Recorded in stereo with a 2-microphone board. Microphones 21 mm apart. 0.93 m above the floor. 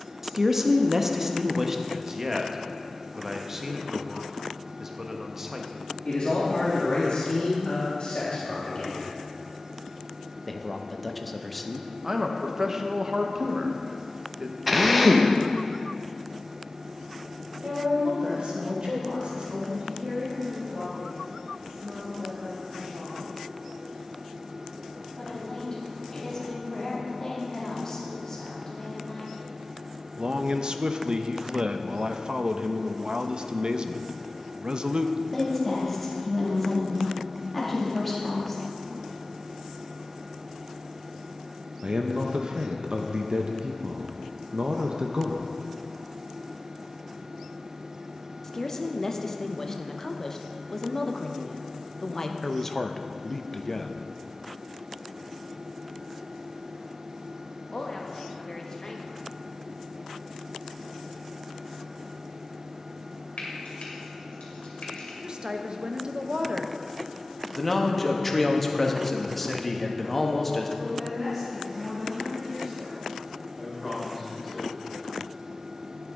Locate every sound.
0.2 s a woman speaking: 15° right (ahead or behind), 0.8 m
1.9 s a man speaking: 20° right (ahead or behind), 0.7 m
6.0 s a man speaking: 55° left (ahead or behind), 1.6 m
10.5 s a man speaking: 5° left (ahead or behind), 0.6 m
12.0 s a man speaking: 20° right (ahead or behind), 0.7 m
14.7 s a drill: centre (ahead or behind), 0.9 m
17.6 s a woman speaking: 65° right (ahead or behind), 3.5 m
19.8 s a woman speaking: 55° right (ahead or behind), 3.5 m
25.2 s a woman speaking: 30° left (ahead or behind), 2 m
30.2 s a man speaking: 50° right (ahead or behind), 0.5 m
35.3 s a woman speaking: 15° left (ahead or behind), 2 m
41.8 s a man speaking: 45° right (ahead or behind), 0.6 m
48.4 s a woman speaking: 25° left (ahead or behind), 0.7 m
52.4 s a man speaking: 15° left (ahead or behind), 0.5 m
57.7 s a woman speaking: 30° left (ahead or behind), 1.1 m
63.4 s frying: 85° left, 2.5 m
65.2 s a woman speaking: 40° right (ahead or behind), 0.7 m
67.5 s a man speaking: 15° left (ahead or behind), 0.9 m
70.8 s a woman speaking: 15° right (ahead or behind), 2 m
73.6 s a man speaking: 5° right (ahead or behind), 4 m